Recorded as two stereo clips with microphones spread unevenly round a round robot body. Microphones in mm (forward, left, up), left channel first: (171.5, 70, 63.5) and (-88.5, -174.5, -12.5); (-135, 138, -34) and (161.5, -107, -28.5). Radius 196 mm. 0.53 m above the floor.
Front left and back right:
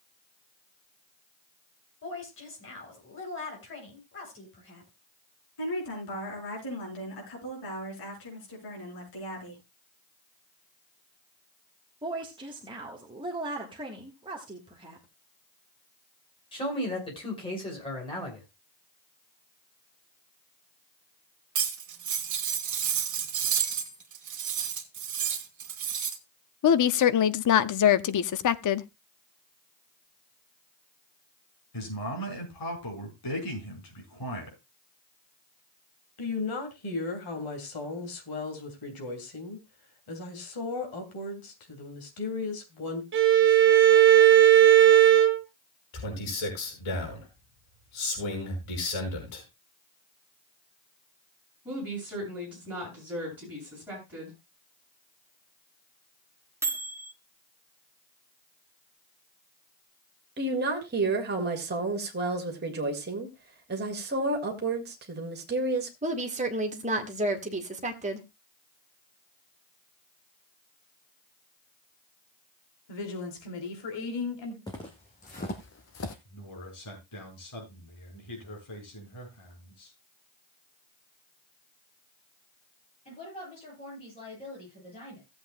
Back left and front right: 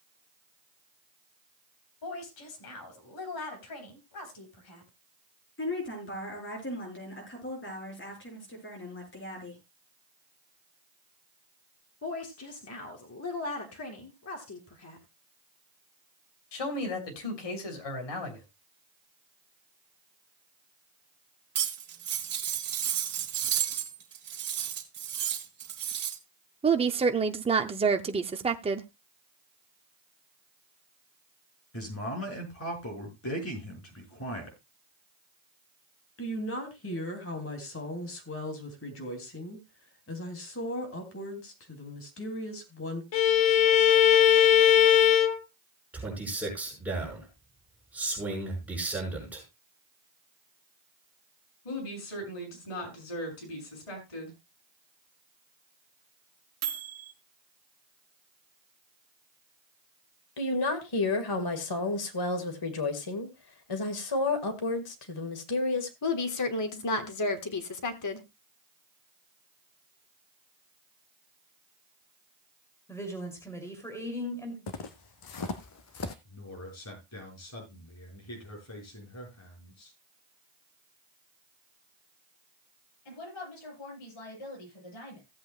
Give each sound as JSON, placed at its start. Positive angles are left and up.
{"t": 2.0, "sound": "a woman speaking", "azimuth_deg": 105, "distance_m": 3.5}
{"t": 5.6, "sound": "a woman speaking", "azimuth_deg": 80, "distance_m": 6.5}
{"t": 12.0, "sound": "a woman speaking", "azimuth_deg": 170, "distance_m": 1.4}
{"t": 16.5, "sound": "a man speaking", "azimuth_deg": 125, "distance_m": 3.0}
{"t": 21.6, "sound": "cutlery clinking", "azimuth_deg": -105, "distance_m": 1.8}
{"t": 26.6, "sound": "a woman speaking", "azimuth_deg": 25, "distance_m": 0.7}
{"t": 31.7, "sound": "a man speaking", "azimuth_deg": 85, "distance_m": 5.5}
{"t": 36.2, "sound": "a woman speaking", "azimuth_deg": 85, "distance_m": 3.0}
{"t": 43.1, "sound": "a violin", "azimuth_deg": 165, "distance_m": 0.9}
{"t": 45.9, "sound": "a man speaking", "azimuth_deg": 45, "distance_m": 5.5}
{"t": 51.6, "sound": "a woman speaking", "azimuth_deg": 140, "distance_m": 6.5}
{"t": 56.6, "sound": "a microwave", "azimuth_deg": -70, "distance_m": 1.0}
{"t": 60.4, "sound": "a woman speaking", "azimuth_deg": 170, "distance_m": 2.0}
{"t": 66.0, "sound": "a woman speaking", "azimuth_deg": 170, "distance_m": 1.5}
{"t": 72.9, "sound": "a woman speaking", "azimuth_deg": 60, "distance_m": 2.5}
{"t": 74.7, "sound": "footsteps", "azimuth_deg": 120, "distance_m": 1.4}
{"t": 76.2, "sound": "a man speaking", "azimuth_deg": 90, "distance_m": 6.0}
{"t": 83.0, "sound": "a woman speaking", "azimuth_deg": 120, "distance_m": 10.0}